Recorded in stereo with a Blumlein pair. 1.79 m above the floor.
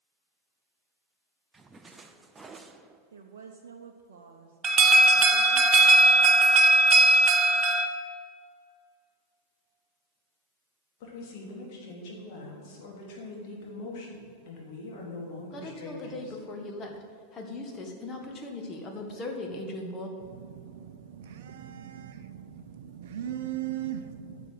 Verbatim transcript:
There was no applause. But we see them exchange a glance or betray a deep emotion, and we are no longer. Not until the day before he left had Eustace an opportunity of observing Adrian Bull.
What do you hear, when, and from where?
1.5 s a splash: 15° right, 0.8 m
3.1 s a woman speaking: 60° right, 0.8 m
4.6 s an alarm: 30° right, 0.9 m
11.0 s a woman speaking: 50° left, 3 m
15.5 s a woman speaking: 25° left, 1.8 m
20.2 s a phone buzzing: 60° right, 0.6 m